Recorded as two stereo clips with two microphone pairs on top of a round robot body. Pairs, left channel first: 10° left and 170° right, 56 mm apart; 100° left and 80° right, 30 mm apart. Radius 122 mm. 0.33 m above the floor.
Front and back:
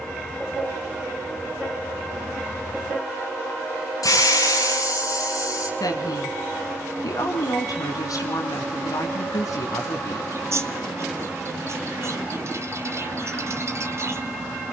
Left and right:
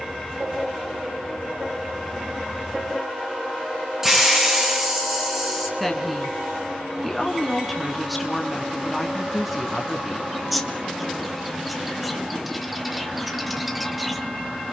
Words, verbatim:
said he. The only alternative storm method that I can conceive of would be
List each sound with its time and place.
4.0 s a hiss: 5° right, 7 m
5.8 s a woman speaking: 5° left, 4.5 m
10.3 s a bird: 170° right, 3 m